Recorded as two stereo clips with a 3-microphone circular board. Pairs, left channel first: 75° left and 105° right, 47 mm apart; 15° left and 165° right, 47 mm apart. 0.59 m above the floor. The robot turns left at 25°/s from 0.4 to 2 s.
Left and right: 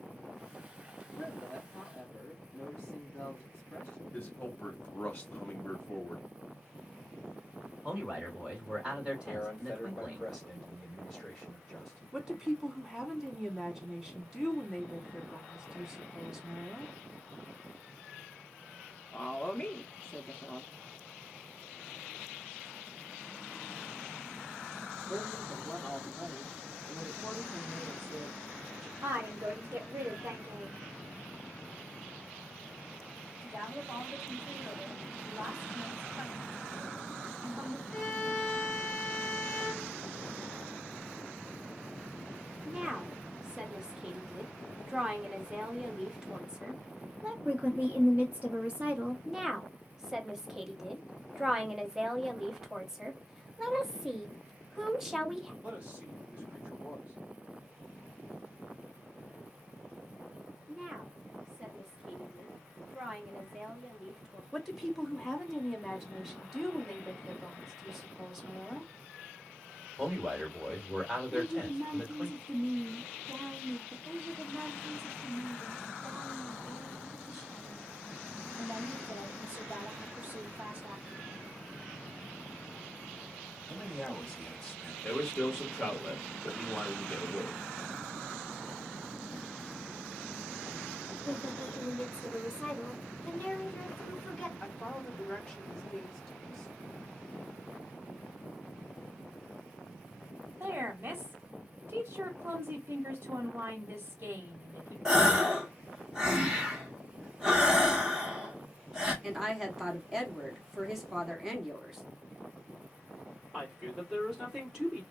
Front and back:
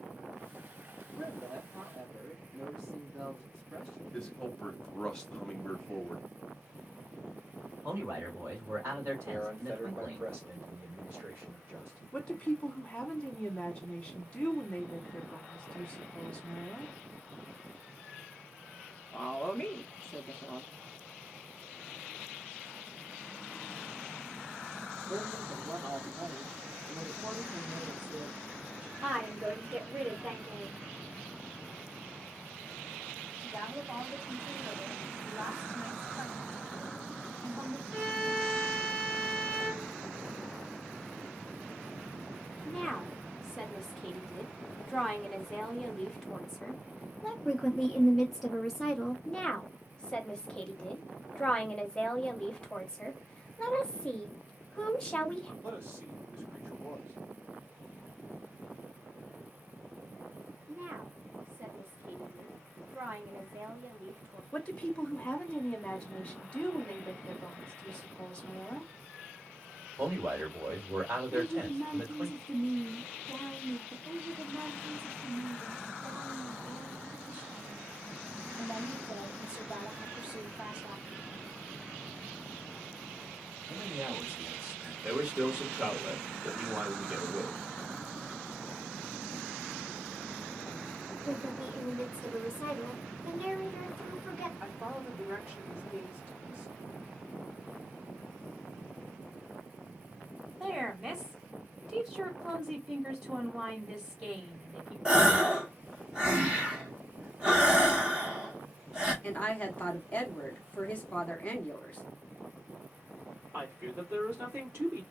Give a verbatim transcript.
But, however, noticing Vel's expression... His helper thrust the hummingbird forward. Pony Rider boys were out of their tents in the twinkling. Precedent in the administration of justice. What do people who haven't any imagination do when they make their bones, do you suppose, Mario? Follow me, said the frog. Bertie had run all together, and when the reporter came in and said, I am going to get rid of that game. Down with all the country river, the last chance coming. From the Now, said Miss Katydid, drawing an azalea leaf towards her. Not frequently in the midst of a recital. Now, said Miss Katydid, drawing an azalea leaf towards her. Let us see. Whom shall we have? Let us see who this creature was. Now, said Miss Katydid, drawing an azalea leaf towards her. What do people who haven't any imagination do when they make their bones, do you suppose, Marilla? Pony Rider boys were out of their tents in the twinkling. And then he said, Mister Bella had pursued fast walking. How many hours he had spent? There was still some trout left, but he wanted to get away. Frequently in the midst of a recital, the narrator threw forget. I follow the directions these days. There, miss. Teach your clumsy fingers to unwind this skein. And I had thought of Edward for his father and yours. I fear that there is nothing to be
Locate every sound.
1.1 s a woman speaking: 145° left, 1.4 m; by 4.0 s 125° left, 1.4 m
4.1 s a man speaking: 85° left, 0.9 m
7.8 s a man speaking: 170° right, 2.0 m
9.2 s a man speaking: 160° left, 1.9 m
12.1 s a woman speaking: 35° right, 0.9 m
19.1 s a woman speaking: 70° left, 0.6 m
25.1 s a woman speaking: 150° left, 0.9 m
29.0 s a woman speaking: 105° right, 1.1 m
33.4 s a woman speaking: 175° right, 2 m
37.9 s a violin: 175° left, 2 m
42.6 s a woman speaking: 85° right, 0.6 m
47.5 s a woman speaking: 75° right, 1.2 m
49.2 s a woman speaking: 35° right, 0.8 m
55.6 s a man speaking: 155° right, 1.6 m
60.7 s a woman speaking: straight behind, 0.9 m
64.5 s a woman speaking: 25° right, 0.7 m
70.0 s a man speaking: 175° left, 2 m
71.3 s a woman speaking: 75° right, 1.1 m
74.0 s a woman speaking: 160° left, 1.5 m
78.6 s a woman speaking: 115° right, 0.8 m
83.7 s a man speaking: 155° left, 2.0 m
85.0 s a man speaking: 150° left, 1.3 m
91.2 s a woman speaking: 150° left, 1.5 m
94.6 s a woman speaking: 150° left, 1.1 m
100.6 s a woman speaking: 100° right, 1.0 m
105.0 s a gasp: 145° right, 0.9 m
109.2 s a woman speaking: 25° right, 0.8 m
113.5 s a woman speaking: 175° left, 1.7 m